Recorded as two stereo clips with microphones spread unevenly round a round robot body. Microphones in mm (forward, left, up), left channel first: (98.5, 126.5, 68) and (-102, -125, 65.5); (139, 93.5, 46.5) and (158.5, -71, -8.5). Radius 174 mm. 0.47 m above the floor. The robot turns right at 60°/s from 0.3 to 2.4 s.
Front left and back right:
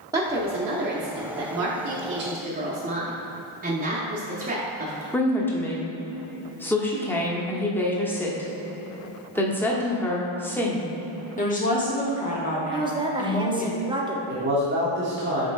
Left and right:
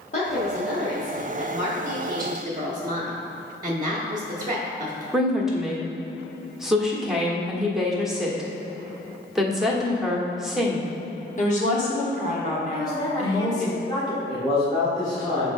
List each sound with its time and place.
0.1 s a woman speaking: 155° left, 1.0 m; by 5.0 s 80° right, 1.0 m
5.1 s a woman speaking: 30° right, 1.2 m
11.4 s a woman speaking: 80° left, 1.4 m
12.7 s a woman speaking: 175° left, 0.7 m
14.3 s a man speaking: 145° right, 1.3 m